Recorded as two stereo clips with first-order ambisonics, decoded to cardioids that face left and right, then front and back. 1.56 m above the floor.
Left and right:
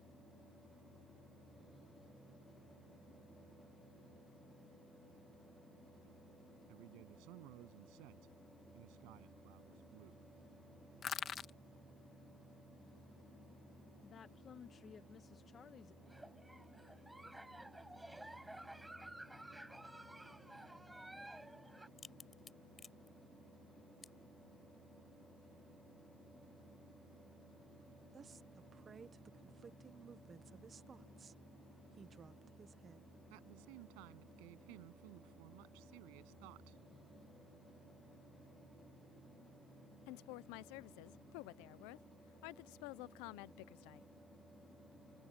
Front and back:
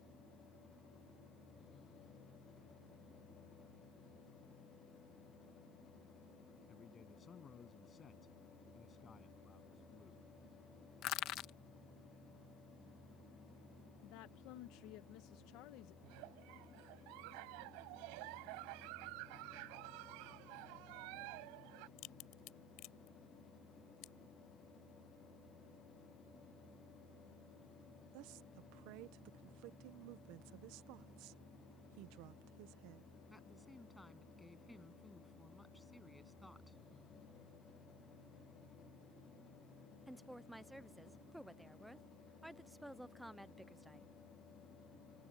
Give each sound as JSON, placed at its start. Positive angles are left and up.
{"t": 6.7, "sound": "a man speaking", "azimuth_deg": -70}
{"t": 11.0, "sound": "crushing", "azimuth_deg": 30}
{"t": 14.0, "sound": "a woman speaking", "azimuth_deg": 25}
{"t": 16.0, "sound": "a giggle", "azimuth_deg": -175}
{"t": 22.0, "sound": "a crack", "azimuth_deg": 20}
{"t": 28.1, "sound": "a woman speaking", "azimuth_deg": -160}
{"t": 33.3, "sound": "a woman speaking", "azimuth_deg": -85}
{"t": 40.1, "sound": "a woman speaking", "azimuth_deg": 90}